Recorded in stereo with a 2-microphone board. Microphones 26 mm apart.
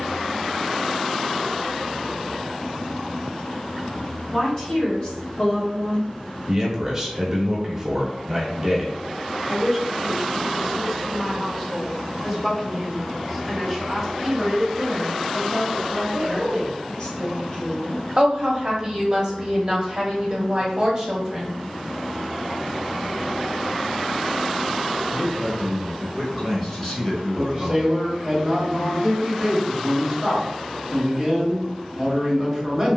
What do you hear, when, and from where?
4.3 s a woman speaking: 15° left (ahead or behind), 1.7 m; by 6.1 s 55° left (ahead or behind), 2.5 m
6.5 s a man speaking: 20° right (ahead or behind), 0.8 m
9.5 s a woman speaking: 5° left (ahead or behind), 1.1 m
14.2 s a woman speaking: 20° right (ahead or behind), 1.3 m
16.1 s a woman speaking: 40° left (ahead or behind), 1.8 m
18.2 s a woman speaking: 25° right (ahead or behind), 1.0 m
25.1 s a man speaking: 25° left (ahead or behind), 1.7 m
27.4 s a man speaking: 10° right (ahead or behind), 1.4 m